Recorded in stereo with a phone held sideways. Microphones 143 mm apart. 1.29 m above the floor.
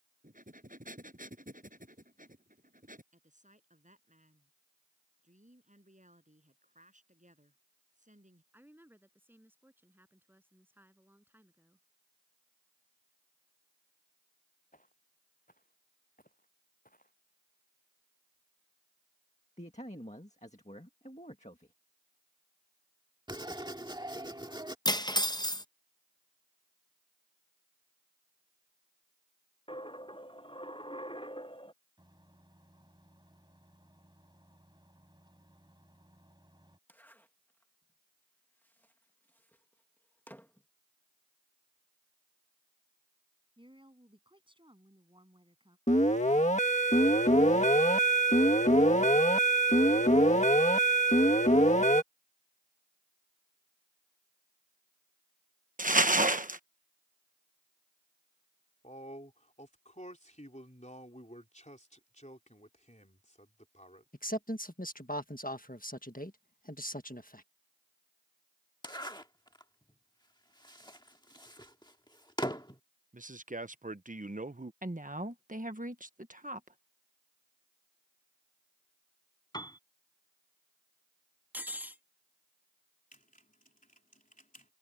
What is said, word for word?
At the sight of that man, dream and reality had crashed together, sending... I remember that the same misfortune happened to us in this hive a long time ago. The Italian was, as it were, a war trophy. Muriel will be quite strong when the warm weather comes. Oh, of course he will know we were just joking with him, said the parrot. Acceptance of Mister Bothan's offer of such a date and to such an effect. Missus Gaspard, do you know who... And now they have reached the top.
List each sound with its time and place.
0.2 s breathing: 70° right (ahead or behind)
3.1 s a woman speaking: 60° right (ahead or behind)
8.5 s a woman speaking: 15° right (ahead or behind)
14.7 s footsteps: 65° left (ahead or behind); by 17.2 s 80° left
19.6 s a man speaking: 55° left (ahead or behind)
23.3 s writing: 30° right (ahead or behind)
24.9 s cutlery clinking: 30° left (ahead or behind)
29.7 s a dropped coin: 35° left (ahead or behind)
32.0 s a microwave: 30° right (ahead or behind)
36.9 s a zipper: 15° left (ahead or behind)
43.6 s a woman speaking: 35° right (ahead or behind)
45.9 s an alarm: 55° left (ahead or behind)
55.8 s crumpling: 65° right (ahead or behind)
58.8 s a man speaking: 55° left (ahead or behind)
64.1 s a man speaking: 75° left (ahead or behind)
68.8 s a zipper: 30° left (ahead or behind)
73.1 s a man speaking: 65° right (ahead or behind)
74.8 s a woman speaking: 70° right (ahead or behind)
79.5 s a piano: 30° left (ahead or behind)
81.5 s cutlery clinking: 10° right (ahead or behind)
83.1 s typing on a keyboard: 70° left (ahead or behind)